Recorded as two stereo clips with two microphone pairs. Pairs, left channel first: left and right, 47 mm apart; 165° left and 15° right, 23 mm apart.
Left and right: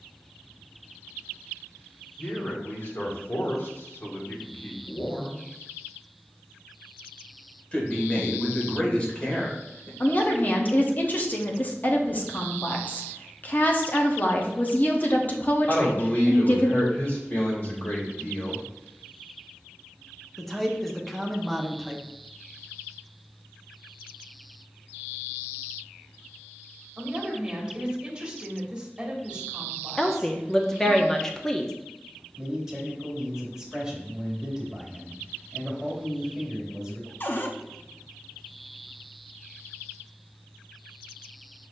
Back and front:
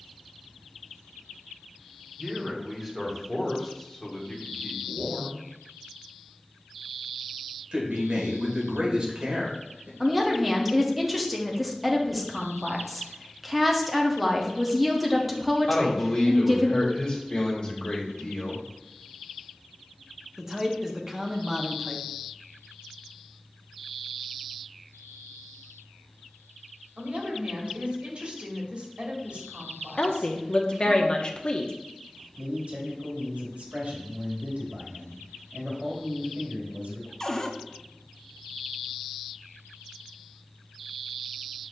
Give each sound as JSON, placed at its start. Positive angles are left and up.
{"t": 2.2, "sound": "a man speaking", "azimuth_deg": 55, "distance_m": 2.0}
{"t": 7.7, "sound": "a man speaking", "azimuth_deg": 25, "distance_m": 2.0}
{"t": 10.0, "sound": "a woman speaking", "azimuth_deg": 65, "distance_m": 1.0}
{"t": 15.7, "sound": "a man speaking", "azimuth_deg": 120, "distance_m": 2.0}
{"t": 20.4, "sound": "a man speaking", "azimuth_deg": 5, "distance_m": 1.0}
{"t": 27.0, "sound": "a woman speaking", "azimuth_deg": -25, "distance_m": 2.0}
{"t": 30.0, "sound": "a woman speaking", "azimuth_deg": 165, "distance_m": 0.8}
{"t": 32.4, "sound": "a man speaking", "azimuth_deg": -10, "distance_m": 3.0}
{"t": 37.2, "sound": "a cupboard door", "azimuth_deg": 110, "distance_m": 0.6}